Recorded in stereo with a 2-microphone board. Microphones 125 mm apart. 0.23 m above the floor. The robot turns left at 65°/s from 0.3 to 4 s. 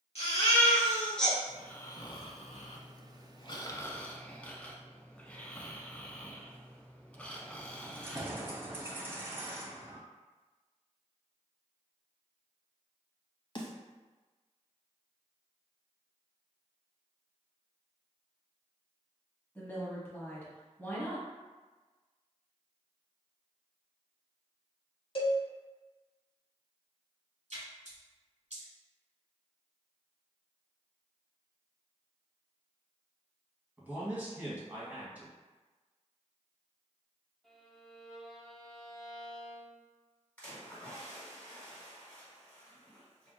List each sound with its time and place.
0.1 s a baby crying: 65° left, 2.0 m; by 1.4 s 5° right, 2.0 m
1.5 s snoring: 175° left, 0.6 m; by 8.8 s 10° left, 0.6 m
7.8 s keys jangling: 20° right (ahead or behind), 0.9 m
13.6 s a snare drum: 40° left (ahead or behind), 0.9 m
19.6 s a woman speaking: 15° left (ahead or behind), 1.2 m
25.1 s a cowbell: 45° left (ahead or behind), 0.9 m
27.5 s a splash: 65° right (ahead or behind), 1.1 m
33.8 s a man speaking: 15° right (ahead or behind), 1.6 m
37.4 s a violin: centre (ahead or behind), 1.2 m
40.4 s a splash: 10° left (ahead or behind), 2.0 m